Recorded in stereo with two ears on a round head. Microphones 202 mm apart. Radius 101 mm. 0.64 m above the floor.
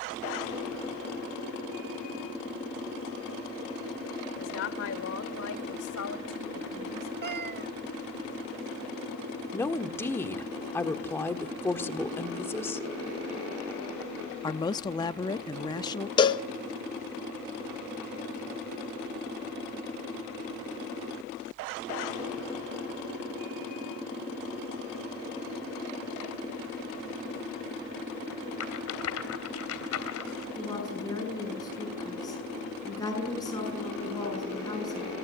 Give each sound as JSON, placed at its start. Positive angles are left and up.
{"t": 4.4, "sound": "a woman speaking", "side_deg": 55, "distance_m": 2.5}
{"t": 7.2, "sound": "a cat meowing", "side_deg": -45, "distance_m": 0.8}
{"t": 9.5, "sound": "a woman speaking", "side_deg": 10, "distance_m": 1.6}
{"t": 14.4, "sound": "a man speaking", "side_deg": 20, "distance_m": 0.6}
{"t": 16.2, "sound": "a cowbell", "side_deg": 20, "distance_m": 0.7}
{"t": 28.6, "sound": "a rattle", "side_deg": 70, "distance_m": 3.0}
{"t": 30.6, "sound": "a woman speaking", "side_deg": 15, "distance_m": 7.5}